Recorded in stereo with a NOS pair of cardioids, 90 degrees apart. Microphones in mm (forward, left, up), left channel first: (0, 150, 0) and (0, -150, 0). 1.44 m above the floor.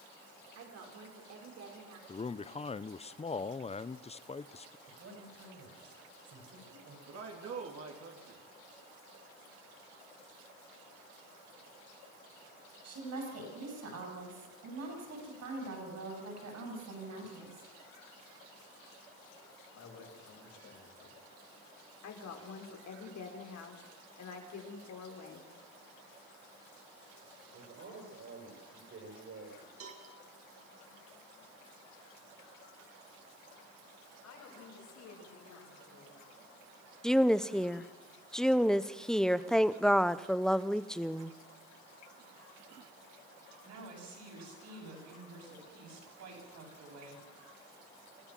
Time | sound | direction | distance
0.6 | a woman speaking | 65° right | 5 m
2.1 | a man speaking | 20° left | 0.7 m
4.9 | a man speaking | 50° right | 6.5 m
7.1 | a man speaking | 55° right | 3.5 m
12.8 | a woman speaking | 60° right | 8 m
19.7 | a man speaking | 65° left | 7 m
22.0 | a woman speaking | 65° left | 4 m
27.5 | a man speaking | 50° right | 6 m
29.8 | a cowbell | 50° right | 4 m
34.2 | a woman speaking | 65° left | 7 m
37.0 | a woman speaking | straight ahead | 0.8 m
43.6 | a woman speaking | 70° right | 9 m